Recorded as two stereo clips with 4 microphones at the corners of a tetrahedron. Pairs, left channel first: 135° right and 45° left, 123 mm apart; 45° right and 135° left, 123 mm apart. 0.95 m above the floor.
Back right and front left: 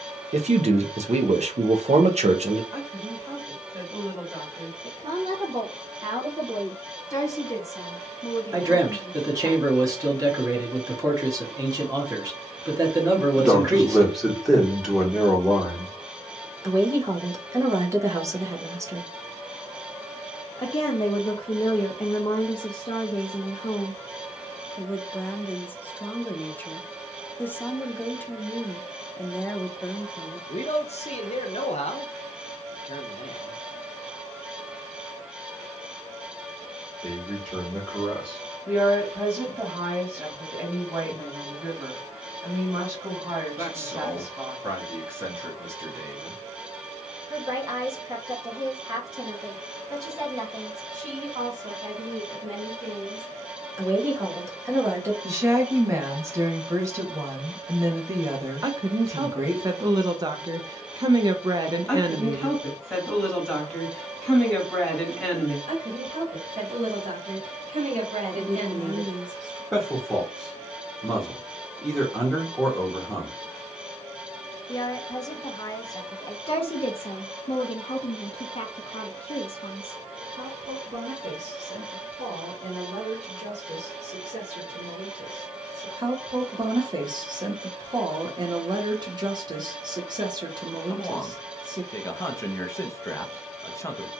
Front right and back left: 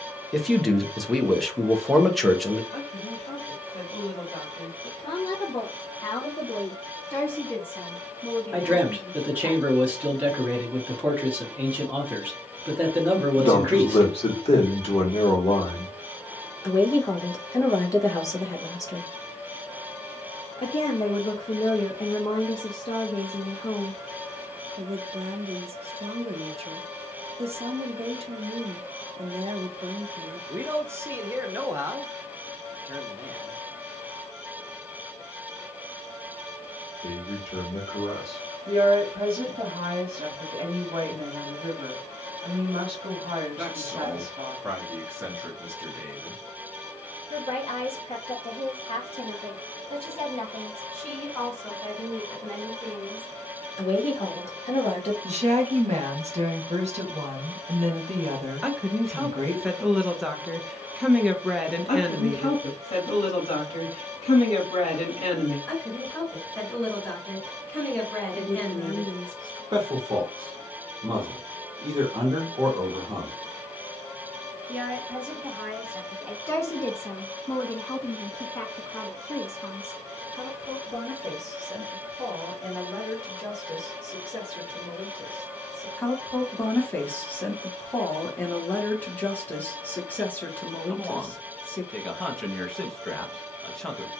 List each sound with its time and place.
0.3 s a man speaking: 45° left, 0.6 m
2.7 s a woman speaking: 25° right, 1.3 m
4.8 s a woman speaking: 5° right, 0.6 m
7.1 s a woman speaking: 95° right, 0.8 m
8.5 s a man speaking: 70° left, 1.0 m
13.3 s a man speaking: 40° right, 1.3 m
16.6 s a woman speaking: 5° right, 0.7 m
20.6 s a woman speaking: 85° right, 0.6 m
24.8 s a woman speaking: 150° left, 0.5 m
30.5 s a man speaking: 155° right, 0.7 m
37.0 s a man speaking: 50° right, 1.3 m
38.7 s a woman speaking: 110° left, 1.3 m
43.6 s a man speaking: 85° left, 0.9 m
47.3 s a woman speaking: 15° right, 1.2 m
50.9 s a woman speaking: 25° left, 1.8 m
53.8 s a woman speaking: 20° right, 1.1 m
55.2 s a woman speaking: 110° left, 1.0 m
58.6 s a woman speaking: 50° left, 0.5 m
61.9 s a woman speaking: 50° right, 1.6 m
65.7 s a woman speaking: 35° left, 1.7 m
68.4 s a woman speaking: 5° right, 0.9 m
69.7 s a man speaking: 135° left, 0.8 m
74.7 s a woman speaking: 155° right, 0.6 m
76.5 s a woman speaking: 105° right, 0.5 m
80.3 s a woman speaking: 55° left, 1.5 m
86.0 s a woman speaking: 20° left, 0.8 m
90.9 s a man speaking: 115° right, 0.5 m